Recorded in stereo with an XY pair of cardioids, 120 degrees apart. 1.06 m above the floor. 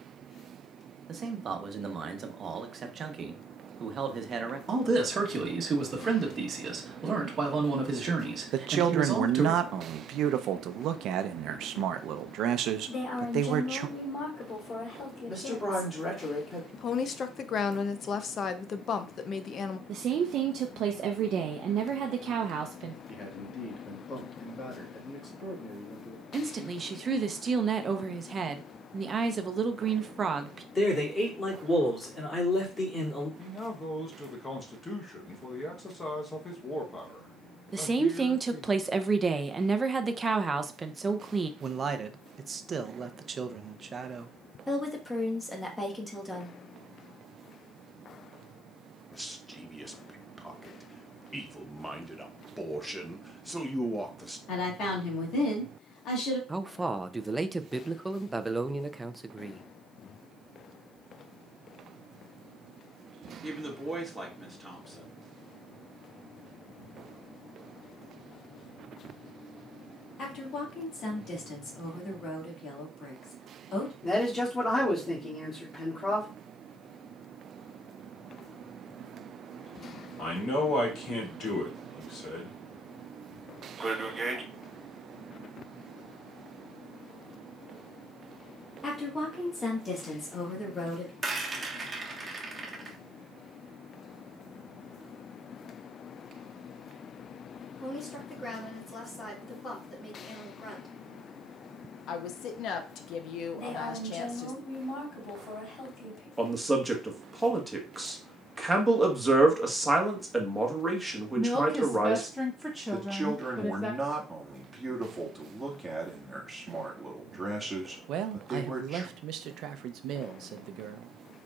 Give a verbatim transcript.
The same thought was in the minds of all except Chunky, who held his head erect. All this, Hercules, who was the friend of Theseus, learned while on one of his journeys. The children were not only beautiful to look at in their smart little dresses, they but they were remarkable for a healthy Mister Brown's rhetoric. The pony struck the ground on its left side with a bump that made the animal... The same thing took place every day, and never had the cow house been... He had indeed been bumped and battered at an extraordinary level. Instantly, she threw the steel net over his head, and the eyes of a little green frog. There they ate like wolves, and I left the inn alone. He now goes to the Constitution for the exercise of his war power. The same thing took place every day, and never had the cow house been so clean. When lighted, it still left the children in shadow. Fill with the prunes and that bacon till done. Mischievous pickpocket, evil-minded abortion, so you walk the... Had I found him within, I should have... How far do the later biblical and Babylonian accounts agree? Even the boys like Miss Thompson. After walking some distance over the road of yellow bricks, Oat... That is just what I was thinking, answered Pencroff. I know I can't do it, he said. Clear to engage. After walking some distance over the road of... Pony struck the ground on its left side with a bump that made the animal grunt. I was sitting up to give you a nice chance to... remarkable for a healthy opinion. On the subject of politics, Campbell observed a silence and moderation which Milk might arise... For children, the children were not only beautiful to look at in their smart little dresses. Well, I have left Mister Trafford's mill, said the girl.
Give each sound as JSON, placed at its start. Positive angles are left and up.
{"t": 1.1, "sound": "a man speaking", "azimuth_deg": -40, "distance_m": 1.0}
{"t": 4.7, "sound": "a man speaking", "azimuth_deg": -35, "distance_m": 1.2}
{"t": 8.5, "sound": "a man speaking", "azimuth_deg": -65, "distance_m": 0.6}
{"t": 12.9, "sound": "a woman speaking", "azimuth_deg": 55, "distance_m": 3.0}
{"t": 15.3, "sound": "a woman speaking", "azimuth_deg": 30, "distance_m": 2.5}
{"t": 16.7, "sound": "a woman speaking", "azimuth_deg": 45, "distance_m": 0.6}
{"t": 19.9, "sound": "a woman speaking", "azimuth_deg": -55, "distance_m": 0.7}
{"t": 23.1, "sound": "a man speaking", "azimuth_deg": 40, "distance_m": 1.5}
{"t": 26.3, "sound": "a woman speaking", "azimuth_deg": -30, "distance_m": 0.8}
{"t": 30.8, "sound": "a man speaking", "azimuth_deg": 25, "distance_m": 2.5}
{"t": 33.4, "sound": "a man speaking", "azimuth_deg": 30, "distance_m": 1.0}
{"t": 37.7, "sound": "a woman speaking", "azimuth_deg": -20, "distance_m": 0.7}
{"t": 41.6, "sound": "a man speaking", "azimuth_deg": -30, "distance_m": 0.7}
{"t": 44.7, "sound": "a woman speaking", "azimuth_deg": 15, "distance_m": 1.4}
{"t": 49.1, "sound": "a man speaking", "azimuth_deg": 5, "distance_m": 0.9}
{"t": 54.5, "sound": "a woman speaking", "azimuth_deg": 70, "distance_m": 2.5}
{"t": 56.5, "sound": "a man speaking", "azimuth_deg": -10, "distance_m": 0.6}
{"t": 63.4, "sound": "a woman speaking", "azimuth_deg": 5, "distance_m": 2.0}
{"t": 70.2, "sound": "a woman speaking", "azimuth_deg": 55, "distance_m": 2.0}
{"t": 74.0, "sound": "a man speaking", "azimuth_deg": 40, "distance_m": 2.5}
{"t": 80.2, "sound": "a man speaking", "azimuth_deg": 55, "distance_m": 3.5}
{"t": 83.8, "sound": "a man speaking", "azimuth_deg": -20, "distance_m": 1.3}
{"t": 88.8, "sound": "a woman speaking", "azimuth_deg": 30, "distance_m": 1.4}
{"t": 91.2, "sound": "a rattle", "azimuth_deg": -20, "distance_m": 1.4}
{"t": 97.7, "sound": "a woman speaking", "azimuth_deg": 30, "distance_m": 2.0}
{"t": 102.1, "sound": "a woman speaking", "azimuth_deg": 70, "distance_m": 0.9}
{"t": 103.5, "sound": "a woman speaking", "azimuth_deg": 50, "distance_m": 3.5}
{"t": 106.4, "sound": "a man speaking", "azimuth_deg": -5, "distance_m": 1.4}
{"t": 111.4, "sound": "a woman speaking", "azimuth_deg": 10, "distance_m": 0.7}
{"t": 112.9, "sound": "a man speaking", "azimuth_deg": -10, "distance_m": 1.7}
{"t": 118.1, "sound": "a man speaking", "azimuth_deg": -70, "distance_m": 0.6}